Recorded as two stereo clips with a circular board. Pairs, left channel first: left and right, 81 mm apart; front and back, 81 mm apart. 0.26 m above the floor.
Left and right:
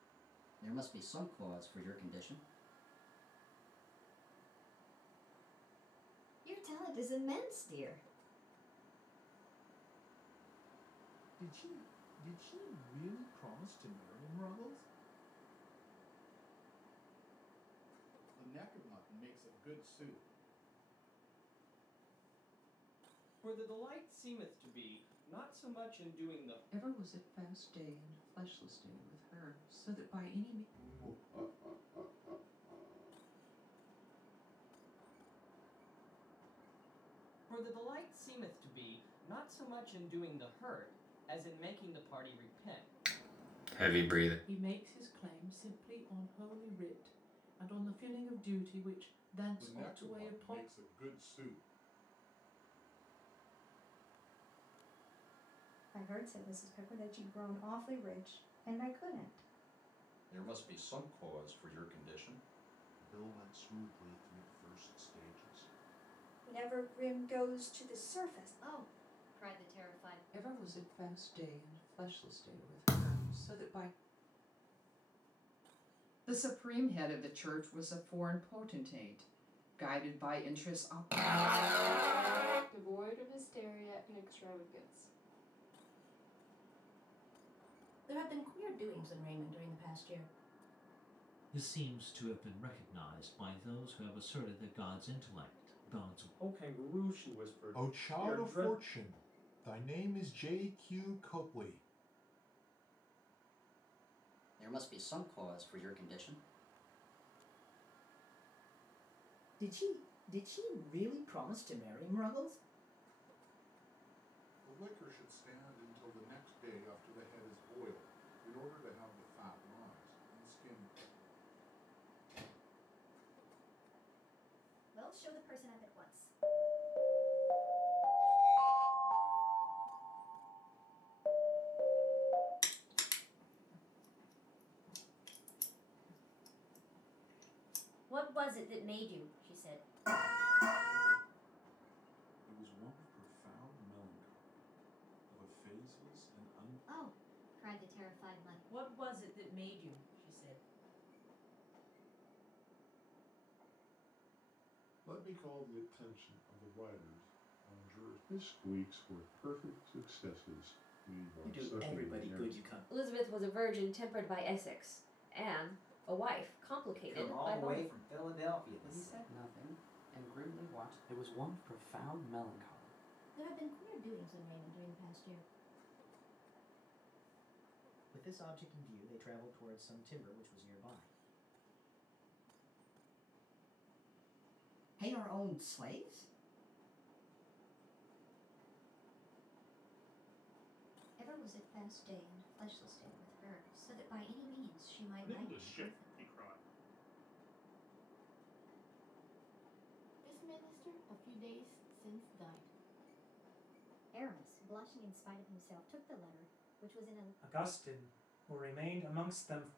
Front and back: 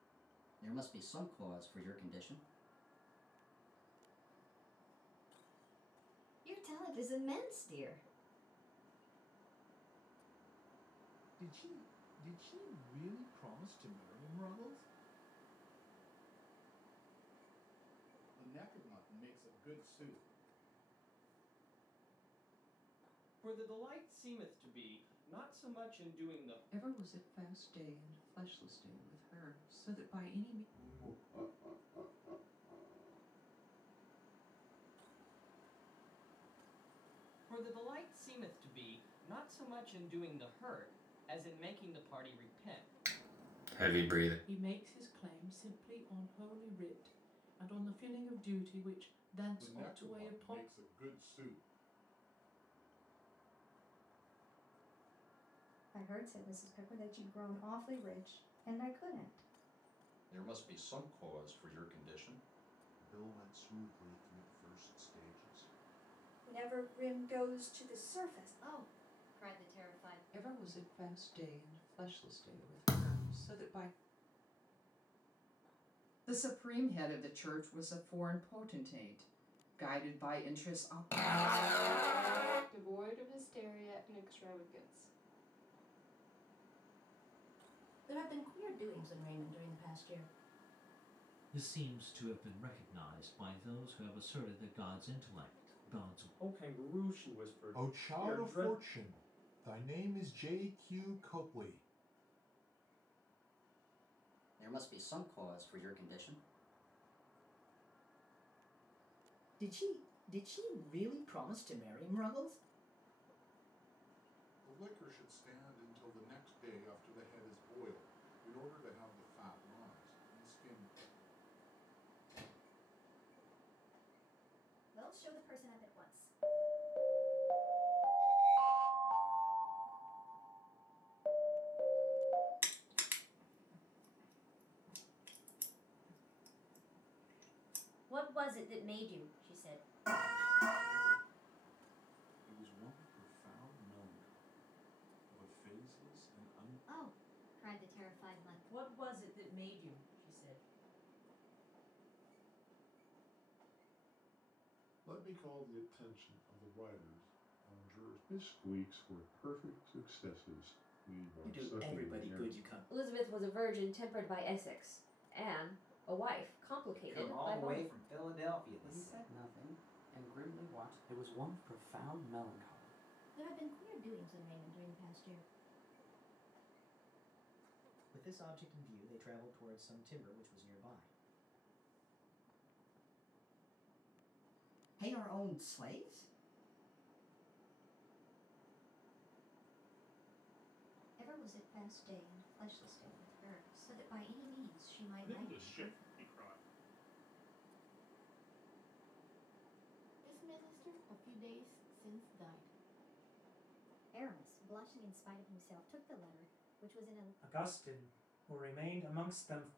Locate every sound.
0.6 s a man speaking: 80° right, 2 m
6.5 s a woman speaking: 80° right, 2 m
11.4 s a man speaking: 115° left, 1.1 m
18.4 s a man speaking: 15° left, 1.0 m
23.4 s a man speaking: 60° left, 1.1 m
26.7 s a woman speaking: 40° right, 1.6 m
30.7 s laughter: 5° right, 1.5 m
37.5 s a man speaking: 75° left, 1.5 m
43.0 s breathing: 165° right, 0.6 m
44.5 s a woman speaking: 85° right, 1.3 m
49.6 s a man speaking: 170° left, 1.1 m
55.9 s a woman speaking: 10° left, 1.5 m
60.3 s a man speaking: 115° right, 1.0 m
63.0 s a man speaking: 15° right, 1.9 m
66.5 s a woman speaking: 165° left, 1.4 m
68.6 s a woman speaking: 35° left, 1.3 m
70.3 s a woman speaking: 70° left, 1.6 m
72.9 s a thud: 40° left, 0.6 m
76.3 s a woman speaking: 25° right, 1.1 m
81.1 s a zipper: 40° right, 0.5 m
82.7 s a woman speaking: 75° left, 1.5 m
88.1 s a woman speaking: 35° right, 1.7 m
91.5 s a man speaking: 130° left, 1.6 m
96.4 s a man speaking: 45° right, 1.3 m
97.7 s a man speaking: 160° left, 1.2 m
104.6 s a man speaking: 5° left, 1.1 m
109.6 s a man speaking: 85° right, 1.3 m
114.7 s a man speaking: 90° right, 1.1 m
121.0 s a microwave: 20° right, 1.6 m
124.9 s a woman speaking: 20° right, 2 m
126.4 s an alarm: 75° left, 0.8 m
132.6 s crushing: 120° left, 0.6 m
138.1 s a woman speaking: 115° right, 1.3 m
140.1 s an alarm: 95° right, 1.3 m
142.5 s a man speaking: 70° right, 1.6 m
146.9 s a woman speaking: 50° right, 1.9 m
148.7 s a woman speaking: 20° right, 2 m
155.0 s a man speaking: 55° left, 1.4 m
158.3 s a man speaking: 50° right, 1.5 m
161.4 s a man speaking: 135° right, 0.9 m
162.9 s a woman speaking: straight ahead, 1.3 m
166.9 s a man speaking: 65° left, 1.7 m
168.8 s a man speaking: 175° right, 1.2 m
171.1 s a man speaking: 160° left, 1.6 m
173.4 s a woman speaking: 115° left, 1.5 m
178.1 s a man speaking: 130° left, 1.5 m
185.0 s a man speaking: 25° right, 2 m
191.2 s a woman speaking: 15° right, 1.9 m
195.2 s a man speaking: 50° left, 0.9 m
200.2 s a woman speaking: 130° left, 1.4 m
204.1 s a woman speaking: 40° right, 1.3 m
207.4 s a man speaking: 10° right, 1.7 m